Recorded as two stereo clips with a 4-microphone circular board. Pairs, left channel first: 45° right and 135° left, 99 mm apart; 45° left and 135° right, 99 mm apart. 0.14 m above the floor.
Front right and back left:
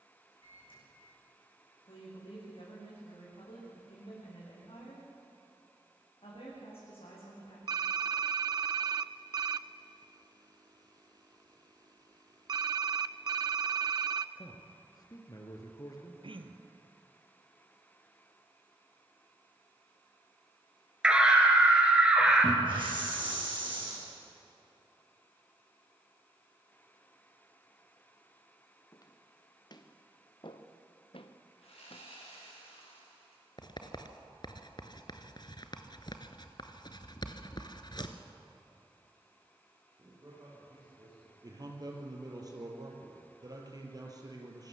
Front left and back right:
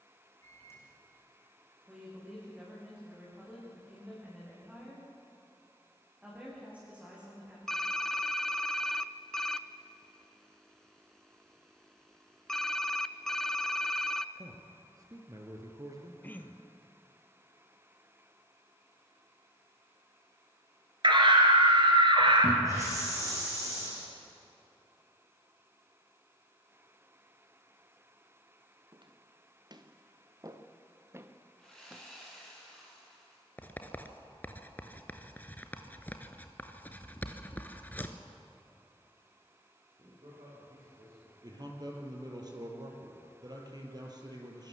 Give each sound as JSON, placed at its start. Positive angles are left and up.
{"t": 0.4, "sound": "a microwave", "azimuth_deg": -15, "distance_m": 8.0}
{"t": 1.9, "sound": "a woman speaking", "azimuth_deg": -55, "distance_m": 9.5}
{"t": 7.7, "sound": "typing on a keyboard", "azimuth_deg": 130, "distance_m": 0.5}
{"t": 14.3, "sound": "a man speaking", "azimuth_deg": -90, "distance_m": 3.0}
{"t": 16.2, "sound": "throat clearing", "azimuth_deg": 115, "distance_m": 1.5}
{"t": 21.0, "sound": "a scream", "azimuth_deg": -145, "distance_m": 3.0}
{"t": 22.6, "sound": "a hiss", "azimuth_deg": 170, "distance_m": 7.5}
{"t": 28.9, "sound": "footsteps", "azimuth_deg": -95, "distance_m": 2.5}
{"t": 31.6, "sound": "sawing", "azimuth_deg": -40, "distance_m": 6.5}
{"t": 33.6, "sound": "writing", "azimuth_deg": -25, "distance_m": 1.3}
{"t": 40.0, "sound": "a man speaking", "azimuth_deg": -165, "distance_m": 9.0}
{"t": 41.4, "sound": "a man speaking", "azimuth_deg": 180, "distance_m": 4.5}